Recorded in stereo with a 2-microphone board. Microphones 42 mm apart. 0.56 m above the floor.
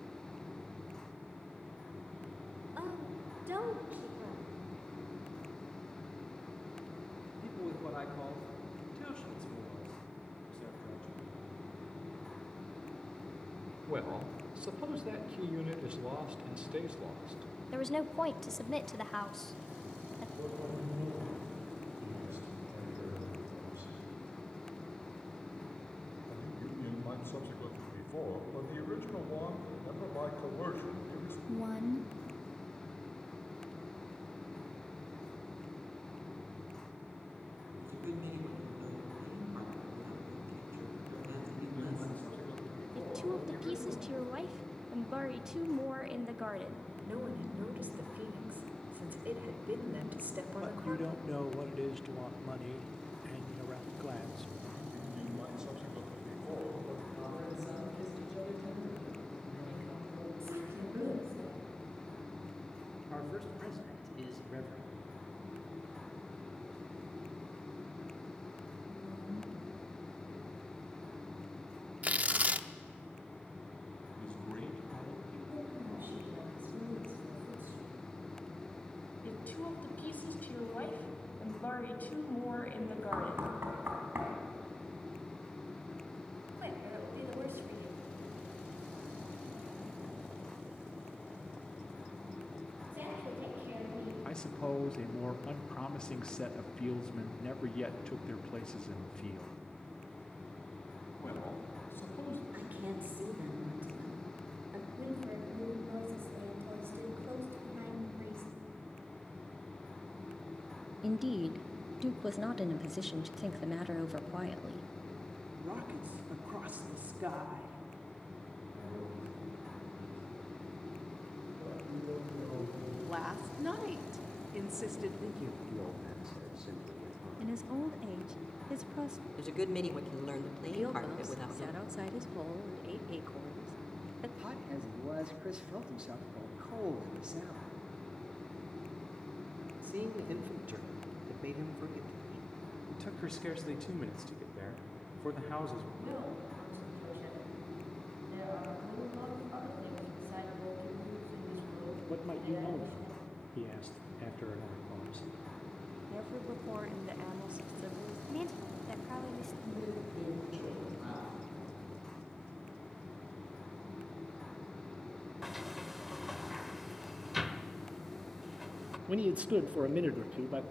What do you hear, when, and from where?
2.8 s a woman speaking: 40° right (ahead or behind), 1.6 m; by 4.6 s 35° right (ahead or behind), 2 m
7.3 s a man speaking: 25° left (ahead or behind), 1.3 m
13.9 s a man speaking: 25° right (ahead or behind), 1.3 m
17.7 s a woman speaking: 10° left (ahead or behind), 0.6 m
20.4 s a man speaking: 75° right (ahead or behind), 9.5 m
26.3 s a man speaking: 65° left (ahead or behind), 2.5 m
31.5 s a woman speaking: centre (ahead or behind), 0.7 m
37.8 s a man speaking: 70° right (ahead or behind), 5.5 m
41.3 s a man speaking: 35° left (ahead or behind), 7.5 m
43.0 s a woman speaking: 15° right (ahead or behind), 0.7 m
47.0 s a woman speaking: 40° right (ahead or behind), 1.9 m
50.6 s a man speaking: 5° left (ahead or behind), 0.8 m
54.6 s a man speaking: 15° right (ahead or behind), 3 m
57.1 s a man speaking: 5° right (ahead or behind), 9.5 m
60.4 s a woman speaking: 85° right, 6.5 m
63.1 s a man speaking: 10° left (ahead or behind), 1.5 m
68.9 s a woman speaking: 45° right (ahead or behind), 6 m
72.0 s tearing paper: 35° right (ahead or behind), 0.7 m
74.2 s a man speaking: 25° left (ahead or behind), 3 m
75.5 s a woman speaking: 55° right (ahead or behind), 9.5 m
79.2 s a woman speaking: 40° left (ahead or behind), 3 m
83.1 s knocking: 70° right (ahead or behind), 3.5 m
86.6 s a woman speaking: 70° right (ahead or behind), 3 m
92.9 s a woman speaking: 50° right (ahead or behind), 10 m
94.2 s a man speaking: 20° left (ahead or behind), 0.7 m
101.2 s a man speaking: 60° left (ahead or behind), 4 m
102.5 s a woman speaking: 50° right (ahead or behind), 1.7 m
105.0 s a woman speaking: 65° right (ahead or behind), 4 m
111.0 s a woman speaking: 5° right (ahead or behind), 0.6 m
115.6 s a woman speaking: 45° right (ahead or behind), 1.3 m
118.7 s a man speaking: 45° right (ahead or behind), 7 m
121.6 s a man speaking: 80° right, 7 m
123.0 s a woman speaking: 10° right (ahead or behind), 1.1 m
125.2 s a man speaking: 20° right (ahead or behind), 1.1 m
127.4 s a woman speaking: 20° right (ahead or behind), 0.6 m
129.4 s a man speaking: 20° left (ahead or behind), 1.1 m
130.7 s a woman speaking: 15° right (ahead or behind), 0.8 m
134.4 s a man speaking: 25° right (ahead or behind), 0.9 m
139.8 s a man speaking: 45° right (ahead or behind), 1.3 m
142.9 s a man speaking: 15° left (ahead or behind), 0.9 m
146.0 s a woman speaking: 60° right (ahead or behind), 4 m
152.1 s a man speaking: 35° left (ahead or behind), 0.9 m
156.1 s a woman speaking: 30° right (ahead or behind), 0.8 m
158.3 s a woman speaking: 10° left (ahead or behind), 1.0 m
159.6 s a man speaking: 15° right (ahead or behind), 8 m
165.4 s a sliding door: 5° right (ahead or behind), 0.8 m
169.1 s a man speaking: 30° right (ahead or behind), 0.7 m